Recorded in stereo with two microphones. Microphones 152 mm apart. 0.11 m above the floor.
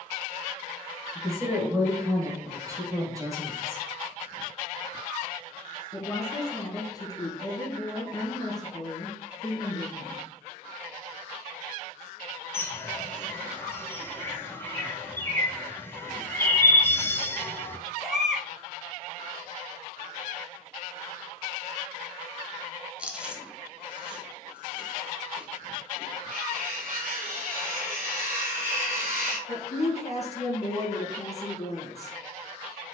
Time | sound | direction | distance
1.1 | a woman speaking | 25° right (ahead or behind) | 1.9 m
5.9 | a woman speaking | 25° left (ahead or behind) | 1.5 m
12.5 | a bird | 15° left (ahead or behind) | 0.7 m
18.0 | a baby crying | centre (ahead or behind) | 1.0 m
23.0 | chewing | 5° right (ahead or behind) | 0.9 m
26.3 | cutlery clinking | 65° right (ahead or behind) | 1.7 m
29.5 | a woman speaking | 50° left (ahead or behind) | 1.7 m